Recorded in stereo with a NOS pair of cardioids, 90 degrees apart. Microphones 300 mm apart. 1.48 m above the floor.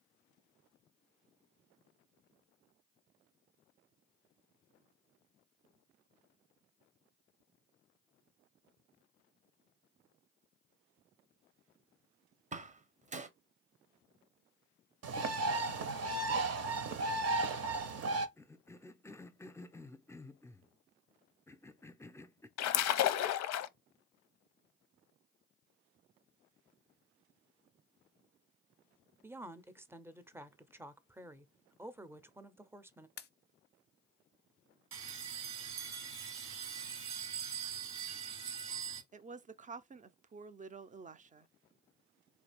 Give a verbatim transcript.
Beyond extended a tract of chalk prairie, over which one of the horsemen It was the coffin of poor little Elisha.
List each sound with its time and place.
12.5 s a door slam: 25° right, 0.7 m
15.0 s a bird: 55° right, 0.8 m
18.4 s a cough: 10° left, 0.6 m
22.6 s a splash: 65° left, 0.5 m
29.2 s a woman speaking: 10° right, 0.6 m
33.2 s a pop: 35° left, 0.6 m
34.9 s a bell: 70° right, 1.1 m
39.1 s a woman speaking: 25° right, 0.5 m